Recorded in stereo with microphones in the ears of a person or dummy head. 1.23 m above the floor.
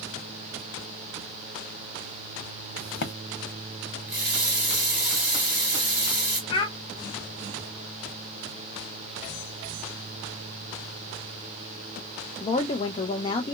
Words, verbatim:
Lord de Winter will now be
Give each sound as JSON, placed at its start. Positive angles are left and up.
{"t": 2.8, "sound": "a crack", "side_deg": 60, "distance_m": 1.0}
{"t": 4.1, "sound": "a running tap", "side_deg": -5, "distance_m": 2.0}
{"t": 6.5, "sound": "a child speaking", "side_deg": 30, "distance_m": 0.7}
{"t": 12.4, "sound": "a woman speaking", "side_deg": 30, "distance_m": 0.5}